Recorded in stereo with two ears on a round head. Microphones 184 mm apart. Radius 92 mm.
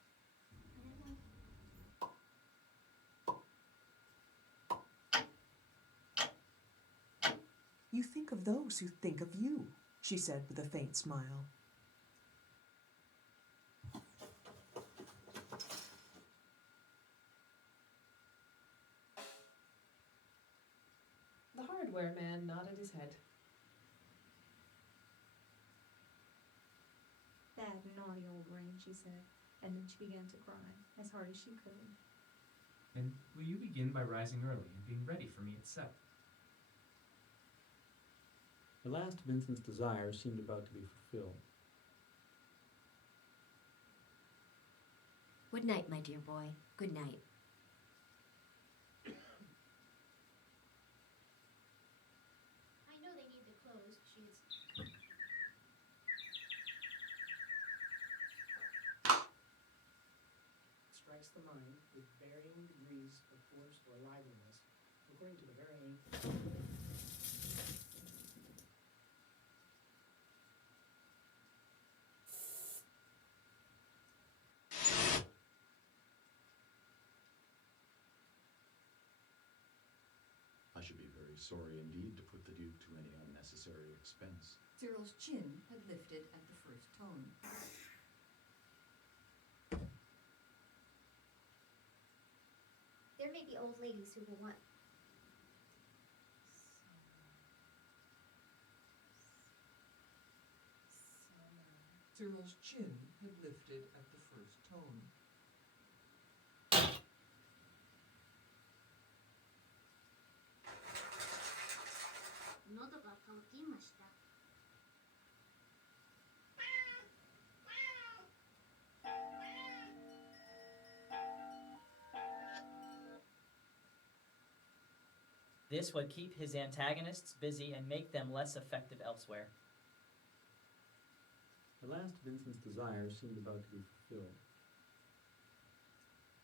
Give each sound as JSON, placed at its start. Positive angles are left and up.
{"t": 0.5, "sound": "a child speaking", "side_deg": -40, "distance_m": 1.5}
{"t": 2.0, "sound": "a pop", "side_deg": -65, "distance_m": 1.8}
{"t": 5.1, "sound": "ticking", "side_deg": -5, "distance_m": 1.5}
{"t": 7.9, "sound": "a woman speaking", "side_deg": -15, "distance_m": 0.5}
{"t": 13.8, "sound": "running footsteps", "side_deg": -35, "distance_m": 1.9}
{"t": 19.2, "sound": "a snare drum", "side_deg": 10, "distance_m": 1.1}
{"t": 21.5, "sound": "a woman speaking", "side_deg": 30, "distance_m": 1.1}
{"t": 27.6, "sound": "a woman speaking", "side_deg": -80, "distance_m": 1.4}
{"t": 32.9, "sound": "a man speaking", "side_deg": -65, "distance_m": 2.5}
{"t": 38.8, "sound": "a man speaking", "side_deg": 25, "distance_m": 0.6}
{"t": 45.5, "sound": "a woman speaking", "side_deg": 55, "distance_m": 0.6}
{"t": 49.0, "sound": "a cough", "side_deg": -75, "distance_m": 2.5}
{"t": 52.9, "sound": "a woman speaking", "side_deg": -65, "distance_m": 1.8}
{"t": 54.5, "sound": "a bird", "side_deg": 25, "distance_m": 0.6}
{"t": 59.0, "sound": "a clap", "side_deg": -75, "distance_m": 0.8}
{"t": 60.9, "sound": "a man speaking", "side_deg": -75, "distance_m": 1.9}
{"t": 66.0, "sound": "an explosion", "side_deg": 60, "distance_m": 0.9}
{"t": 72.3, "sound": "a hiss", "side_deg": -30, "distance_m": 1.0}
{"t": 74.7, "sound": "dripping", "side_deg": 40, "distance_m": 0.8}
{"t": 80.7, "sound": "a man speaking", "side_deg": -80, "distance_m": 1.3}
{"t": 84.8, "sound": "a woman speaking", "side_deg": -85, "distance_m": 1.3}
{"t": 87.4, "sound": "a gunshot", "side_deg": 35, "distance_m": 1.3}
{"t": 89.7, "sound": "a thud", "side_deg": 35, "distance_m": 1.0}
{"t": 93.2, "sound": "a woman speaking", "side_deg": -60, "distance_m": 1.5}
{"t": 96.4, "sound": "whispering", "side_deg": -60, "distance_m": 1.7}
{"t": 102.2, "sound": "a woman speaking", "side_deg": -75, "distance_m": 1.6}
{"t": 106.7, "sound": "breaking glass", "side_deg": -25, "distance_m": 0.8}
{"t": 110.6, "sound": "crushing", "side_deg": -50, "distance_m": 1.4}
{"t": 112.7, "sound": "a woman speaking", "side_deg": -55, "distance_m": 1.8}
{"t": 116.6, "sound": "a cat meowing", "side_deg": -30, "distance_m": 1.5}
{"t": 119.0, "sound": "a chime", "side_deg": 30, "distance_m": 1.0}
{"t": 125.7, "sound": "a man speaking", "side_deg": 5, "distance_m": 0.9}
{"t": 131.8, "sound": "a man speaking", "side_deg": -80, "distance_m": 1.7}